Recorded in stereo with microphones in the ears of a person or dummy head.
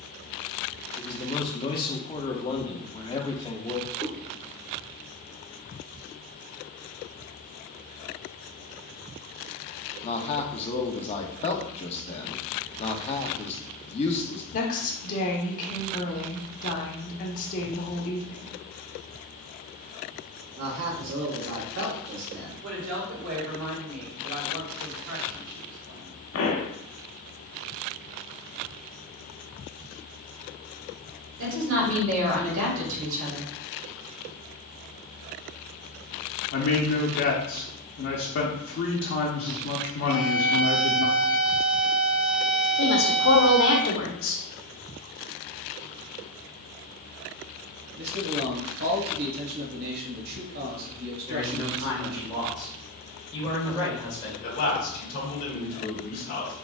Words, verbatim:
It was the most noisome quarter of London, where everything worked. Not half as old as I felt just then, not half as useless. Next day he came early, dined, and stayed the whole evening. Not half as old as I felt just then. What a delicate way of reminding me that I once was freshman, she explained. That does not mean they are unadapted to each other. I made no debts, and I spent three times as much money as when I did not. They must have quarreled afterwards. Mister DeLong called to the attention of the nation the true cause of the obstruction. There is no time which he lost. You are in the right, husband. At last, he tumbled into a loose house.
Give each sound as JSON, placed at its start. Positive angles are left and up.
{"t": 1.0, "sound": "a man speaking", "side_deg": 25, "distance_m": 0.8}
{"t": 4.0, "sound": "a cat meowing", "side_deg": 5, "distance_m": 1.7}
{"t": 10.0, "sound": "a man speaking", "side_deg": 35, "distance_m": 0.8}
{"t": 14.5, "sound": "a woman speaking", "side_deg": 45, "distance_m": 1.2}
{"t": 20.6, "sound": "a man speaking", "side_deg": -55, "distance_m": 1.5}
{"t": 22.6, "sound": "a woman speaking", "side_deg": -75, "distance_m": 1.8}
{"t": 26.3, "sound": "a pop", "side_deg": 75, "distance_m": 0.8}
{"t": 31.4, "sound": "a woman speaking", "side_deg": -70, "distance_m": 2.0}
{"t": 36.5, "sound": "a man speaking", "side_deg": 55, "distance_m": 0.7}
{"t": 40.1, "sound": "a violin", "side_deg": 60, "distance_m": 2.5}
{"t": 42.8, "sound": "a woman speaking", "side_deg": 70, "distance_m": 1.1}
{"t": 48.0, "sound": "a man speaking", "side_deg": -55, "distance_m": 1.6}
{"t": 51.3, "sound": "a man speaking", "side_deg": 25, "distance_m": 2.5}
{"t": 54.4, "sound": "a man speaking", "side_deg": 45, "distance_m": 2.5}